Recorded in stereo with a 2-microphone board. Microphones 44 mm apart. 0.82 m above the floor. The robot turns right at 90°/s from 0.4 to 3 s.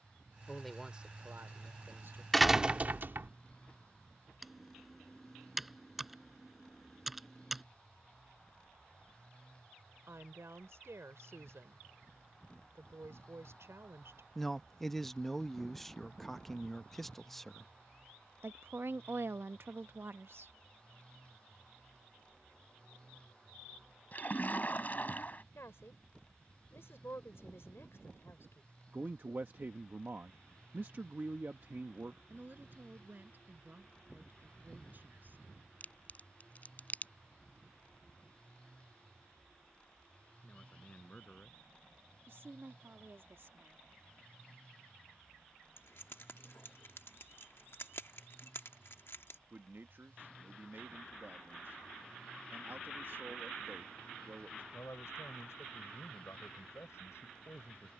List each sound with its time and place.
0.5 s a man speaking: 155° left; by 2.2 s 45° right
2.3 s a door slam: 170° left; by 3.3 s 130° right
4.4 s typing on a keyboard: centre (ahead or behind)
10.1 s a woman speaking: 80° right
14.3 s a man speaking: 5° left (ahead or behind)
18.4 s a woman speaking: 60° right (ahead or behind)
24.1 s a splash: 40° left (ahead or behind)
25.6 s a woman speaking: 70° left (ahead or behind)
28.9 s a man speaking: 50° right (ahead or behind)
32.3 s a woman speaking: 40° right (ahead or behind)
35.8 s a crack: 40° left (ahead or behind)
40.4 s a man speaking: 35° left (ahead or behind)
42.3 s a woman speaking: 55° right (ahead or behind)
45.8 s keys jangling: 60° left (ahead or behind)
49.5 s a man speaking: 50° right (ahead or behind)
54.7 s a man speaking: 80° left